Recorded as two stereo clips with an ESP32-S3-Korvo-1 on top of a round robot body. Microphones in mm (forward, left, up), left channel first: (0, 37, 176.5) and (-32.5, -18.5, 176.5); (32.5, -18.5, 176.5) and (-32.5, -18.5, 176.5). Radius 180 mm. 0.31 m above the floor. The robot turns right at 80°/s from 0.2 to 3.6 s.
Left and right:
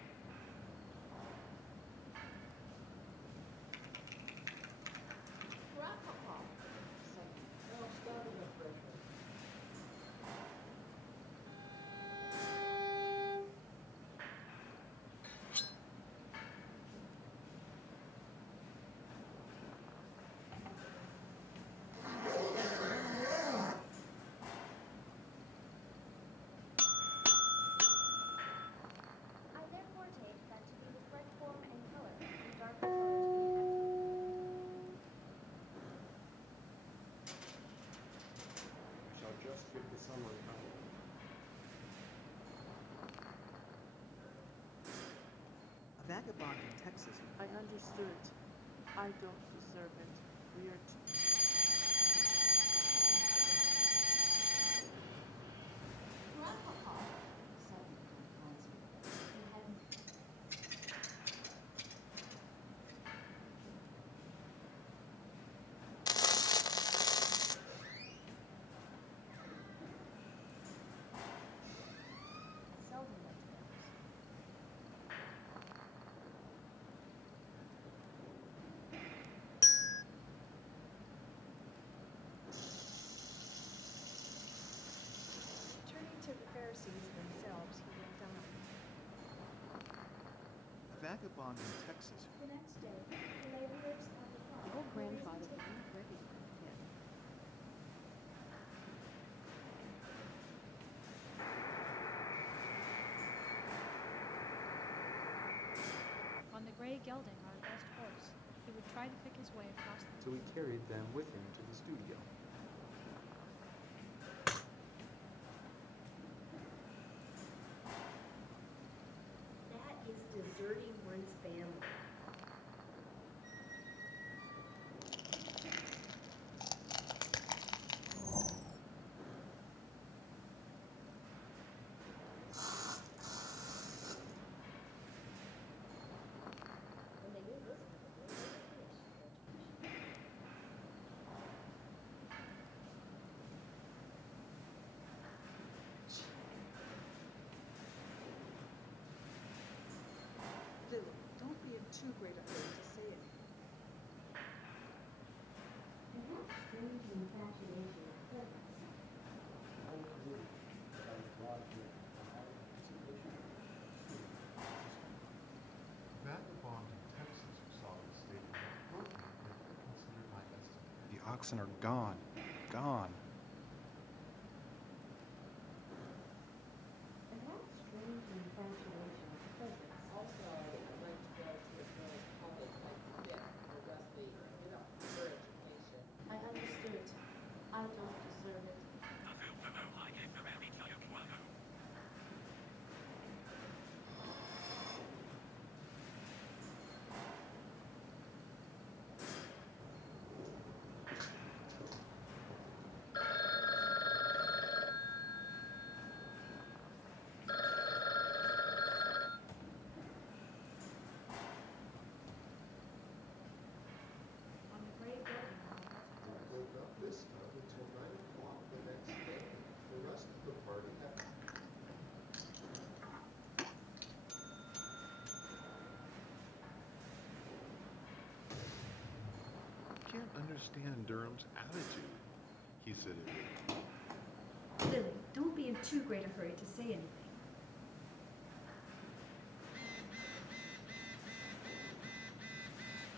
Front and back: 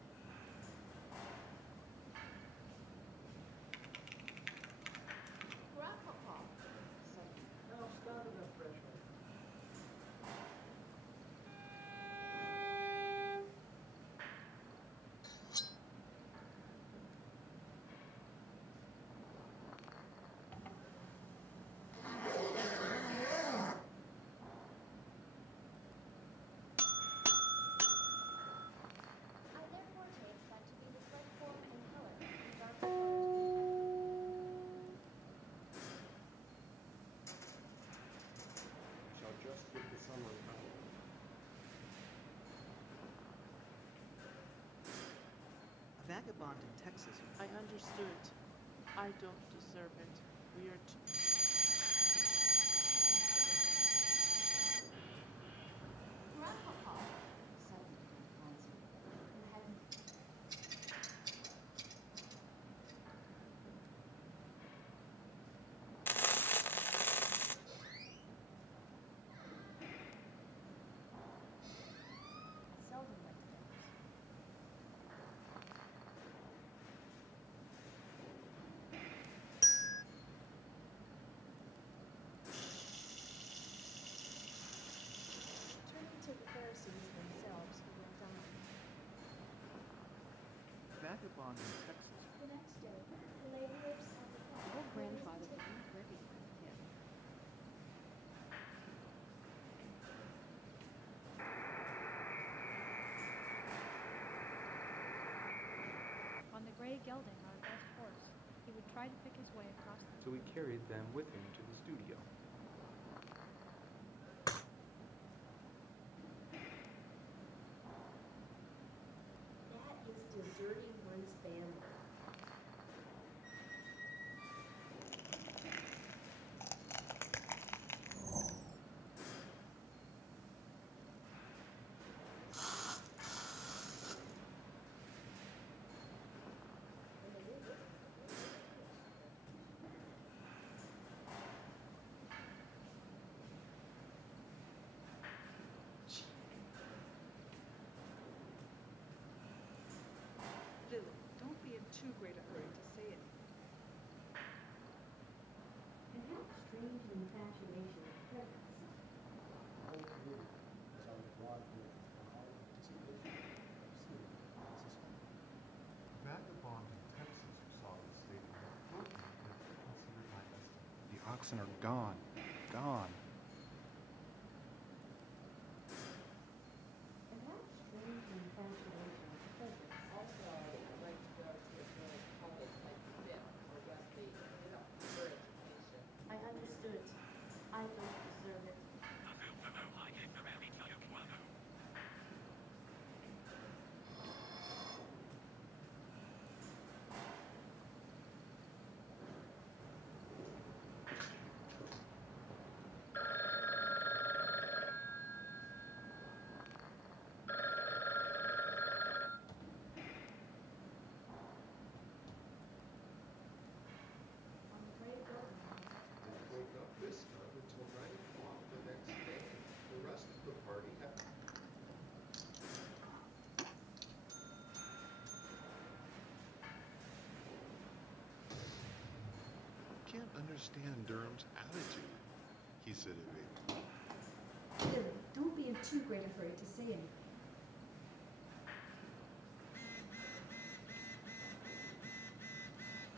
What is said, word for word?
Grandpapa. No, start it up fresh. Just with the summary color. A vagabond in Texas. I understood. I don't deserve it. We are too... Grandpapa, suddenly my plans were better. You hadn't... I seldom went to bed. Turning to the Pharisees themselves, he went on. A vagabond in Texas. The next day, the laborers at the farm. The old grandfather did not recognize him. On the gray gelding, our best horse, he would try to pick his way across. So he carried them with him to the studio. That is deserting one's family. When they knew this part of me, they were finished for their tuition. Lily, don't be in too great a hurry to say anything. It had a strange infatuation with Frederick's son. The whole community was on the broad grin in high anticipation of the affair seemingly unsuspected. A vagabond in Texas who saw this statement wrote me that he considered my estimate. The oxen are gone. Gone. It had a strange infatuation with Frederick's son. Also, I'd like to go to a girls' college like Smith or Wesley and get a proper education. I understood. I don't deserve it. On the gray gelding, our best horse. Didn't wake up this time until nine o'clock the next day. The rest of the party had... Can't understand Durham's attitude, he said evaguely. Lily, don't be in too great a hurry to say anything.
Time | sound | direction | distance
3.7 | typing on a keyboard | 100° right | 3.5 m
5.7 | a woman speaking | 140° right | 2.5 m
7.7 | a man speaking | 120° right | 7.5 m
11.5 | a violin | 120° right | 1.0 m
15.2 | cutlery clinking | 5° right | 0.9 m
20.5 | a zipper | 70° right | 3 m
26.8 | a buzzer | 160° right | 1.8 m
29.5 | a woman speaking | 160° right | 3 m
32.8 | a guitar | 155° right | 1.0 m
37.3 | a cupboard door | 45° right | 2.5 m
39.1 | a man speaking | 150° right | 1.9 m
46.0 | a man speaking | 95° left | 1.3 m
47.4 | a woman speaking | 100° right | 1.2 m
51.1 | a fire alarm | 135° right | 2.0 m
54.9 | a bird | 110° right | 5 m
56.3 | a woman speaking | 135° right | 3.5 m
59.9 | scissors | 175° right | 6.5 m
66.1 | frying | 60° left | 1.1 m
67.7 | a squeak | 170° right | 7.5 m
72.7 | a woman speaking | 60° right | 3 m
79.6 | a bell | 30° left | 0.6 m
82.5 | a running tap | 90° right | 7 m
85.9 | a woman speaking | 20° right | 2 m
90.9 | a man speaking | 135° left | 1.0 m
92.4 | a woman speaking | 160° right | 8.5 m
94.6 | a woman speaking | 55° left | 1.0 m
101.4 | a buzzer | 55° left | 0.8 m
106.5 | a woman speaking | 45° right | 1.0 m
110.2 | a man speaking | 125° right | 1.6 m
114.5 | breaking glass | 30° right | 3 m
119.7 | a woman speaking | 175° left | 7 m
123.4 | a squeak | 105° right | 3.5 m
125.0 | crushing | 55° left | 0.5 m
128.1 | a whoosh | 140° left | 1.9 m
132.3 | a splash | 95° right | 2.5 m
137.2 | a woman speaking | 145° left | 2 m
146.1 | whispering | 95° right | 4 m
150.9 | a woman speaking | 70° left | 1.6 m
156.1 | a woman speaking | 120° right | 7.5 m
159.8 | a man speaking | straight behind | 4 m
166.1 | a man speaking | 55° right | 3.5 m
171.1 | a man speaking | 130° left | 0.9 m
177.3 | a woman speaking | 155° right | 2.5 m
180.1 | a woman speaking | 140° right | 9 m
186.3 | a woman speaking | 125° right | 5.5 m
189.2 | whispering | 145° right | 1.0 m
194.0 | dishes clattering | 165° right | 3 m
199.8 | footsteps | 120° right | 9.5 m
203.1 | a phone ringing | 55° left | 1.3 m
209.5 | a cupboard door | 20° left | 1.1 m
214.7 | a woman speaking | 175° left | 6 m
216.2 | a man speaking | 100° right | 9 m
221.2 | crushing | 175° left | 2.5 m
224.3 | a buzzer | 160° left | 6 m
228.5 | an explosion | 15° left | 2 m
230.0 | a man speaking | 110° left | 1.2 m
233.6 | a door slam | 160° right | 2.5 m
234.9 | a woman speaking | 165° left | 6 m
239.7 | a phone buzzing | 55° right | 3.5 m